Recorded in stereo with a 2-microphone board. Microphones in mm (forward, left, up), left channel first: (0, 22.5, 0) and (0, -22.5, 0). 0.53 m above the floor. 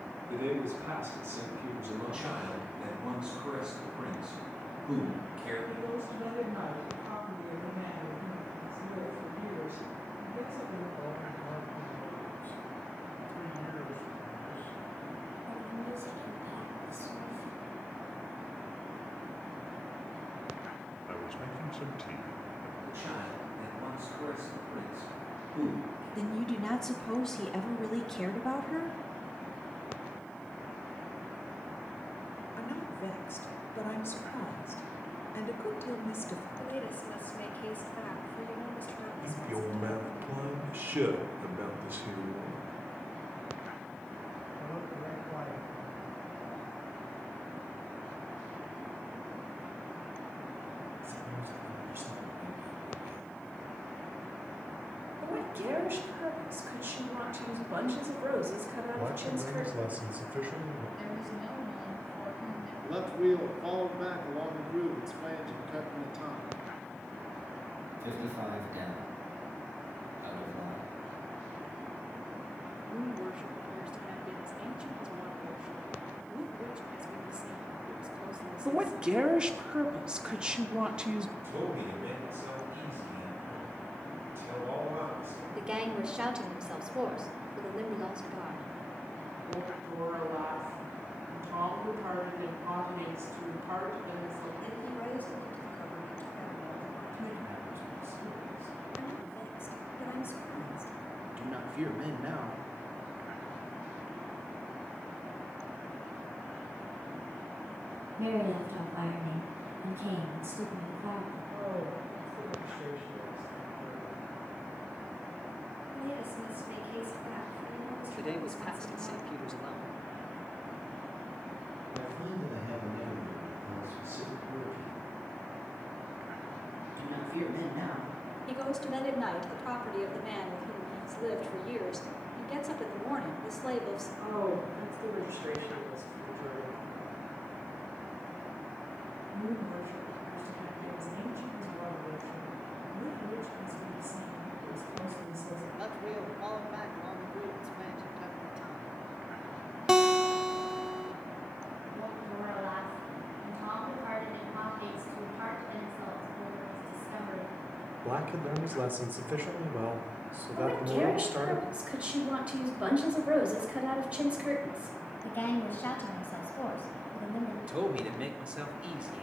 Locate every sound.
0.3 s a man speaking: 65° right (ahead or behind), 5 m
2.0 s a man speaking: 30° right (ahead or behind), 3 m
5.7 s a woman speaking: 70° right (ahead or behind), 5.5 m
11.0 s a man speaking: 45° left (ahead or behind), 2.5 m
15.5 s a woman speaking: 75° right (ahead or behind), 5 m
21.1 s a man speaking: 15° left (ahead or behind), 1.4 m
22.8 s a man speaking: 70° right (ahead or behind), 3 m
26.1 s a woman speaking: 15° left (ahead or behind), 0.8 m
32.6 s a woman speaking: 55° left (ahead or behind), 1.5 m
36.6 s a woman speaking: 40° left (ahead or behind), 1.8 m
39.2 s a man speaking: 50° right (ahead or behind), 1.5 m
44.6 s a man speaking: 20° left (ahead or behind), 2.5 m
51.0 s a man speaking: 55° right (ahead or behind), 3 m
55.2 s a woman speaking: 60° right (ahead or behind), 2 m
59.0 s a man speaking: 35° right (ahead or behind), 1.6 m
61.0 s a woman speaking: 5° right (ahead or behind), 3.5 m
62.8 s a man speaking: 15° right (ahead or behind), 1.0 m
68.0 s a man speaking: 70° right (ahead or behind), 4.5 m
72.9 s a woman speaking: 20° right (ahead or behind), 1.1 m
78.7 s a woman speaking: 20° right (ahead or behind), 0.9 m
81.4 s a man speaking: 65° right (ahead or behind), 6 m
85.5 s a woman speaking: 20° right (ahead or behind), 1.3 m
89.5 s a woman speaking: 80° right, 4 m
94.6 s a woman speaking: 40° left (ahead or behind), 3.5 m
97.1 s a man speaking: 75° right (ahead or behind), 3 m
99.0 s a woman speaking: 60° left (ahead or behind), 2 m
101.2 s a man speaking: 35° right (ahead or behind), 0.9 m
108.2 s a woman speaking: 70° right (ahead or behind), 5 m
111.5 s a woman speaking: 50° right (ahead or behind), 1.7 m
115.9 s a woman speaking: 45° right (ahead or behind), 4.5 m
118.2 s a man speaking: 20° left (ahead or behind), 0.6 m
121.9 s a man speaking: 75° right (ahead or behind), 5 m
126.8 s a man speaking: 75° right (ahead or behind), 5 m
128.5 s a woman speaking: 5° left (ahead or behind), 1.6 m
134.2 s a woman speaking: 80° right, 5.5 m
139.3 s a woman speaking: 75° right (ahead or behind), 6 m
145.7 s a man speaking: 20° right (ahead or behind), 1.2 m
149.9 s a guitar: 15° right (ahead or behind), 0.6 m
151.9 s a woman speaking: 60° right (ahead or behind), 5.5 m
158.0 s a man speaking: 45° right (ahead or behind), 1.2 m
160.6 s a woman speaking: 30° right (ahead or behind), 2.5 m
165.2 s a woman speaking: 45° left (ahead or behind), 3 m
167.7 s a man speaking: 30° right (ahead or behind), 1.4 m